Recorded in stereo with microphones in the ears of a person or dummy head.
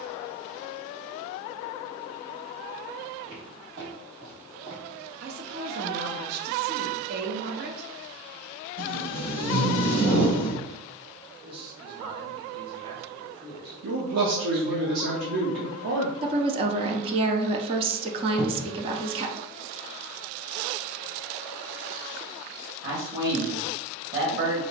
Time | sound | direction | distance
3.3 | footsteps | 50° right (ahead or behind) | 1.7 m
5.2 | a woman speaking | 55° right (ahead or behind) | 0.9 m
8.8 | tape being pulled | 55° right (ahead or behind) | 1.4 m
11.4 | a man speaking | 30° right (ahead or behind) | 2.0 m
13.8 | a man speaking | 80° right | 0.7 m
16.2 | a woman speaking | 30° right (ahead or behind) | 0.5 m
18.4 | a cupboard door | 25° left (ahead or behind) | 0.7 m
22.8 | a man speaking | 55° right (ahead or behind) | 1.2 m